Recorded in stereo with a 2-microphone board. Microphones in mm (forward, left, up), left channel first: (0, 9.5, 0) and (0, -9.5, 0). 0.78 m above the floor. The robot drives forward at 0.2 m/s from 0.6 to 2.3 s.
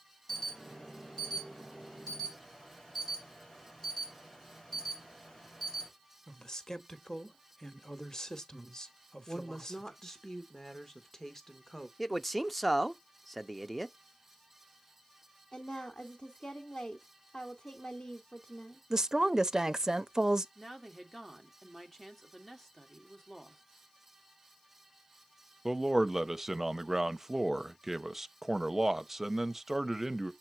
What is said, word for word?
of the skeptical and other systems of philosophy. One must not dispute matters of taste and code. It would seem so, said the idiot. And now, as it is getting late, I will take my leave for tonight. The strongest accent falls... Now they had gone, and my chance of a nest study was lost. The Lord let us in on the ground floor, gave us corner lots, and then started into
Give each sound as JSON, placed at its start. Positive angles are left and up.
{"t": 0.3, "sound": "an alarm", "side_deg": 30, "distance_m": 3.5}
{"t": 6.3, "sound": "a man speaking", "side_deg": 35, "distance_m": 1.0}
{"t": 9.3, "sound": "a woman speaking", "side_deg": 25, "distance_m": 1.1}
{"t": 12.0, "sound": "a man speaking", "side_deg": 5, "distance_m": 0.5}
{"t": 15.5, "sound": "a woman speaking", "side_deg": 60, "distance_m": 1.3}
{"t": 18.9, "sound": "a woman speaking", "side_deg": -30, "distance_m": 0.5}
{"t": 20.6, "sound": "a woman speaking", "side_deg": 15, "distance_m": 1.7}
{"t": 25.6, "sound": "a man speaking", "side_deg": -20, "distance_m": 0.6}